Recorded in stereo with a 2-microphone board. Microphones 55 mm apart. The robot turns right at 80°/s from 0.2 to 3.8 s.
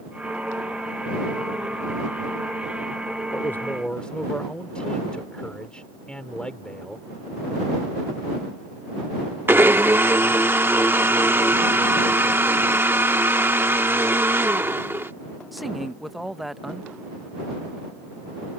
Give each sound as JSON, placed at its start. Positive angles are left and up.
{"t": 3.3, "sound": "a man speaking", "azimuth_deg": 125}
{"t": 9.5, "sound": "a blender", "side_deg": -45}
{"t": 15.5, "sound": "a man speaking", "side_deg": 0}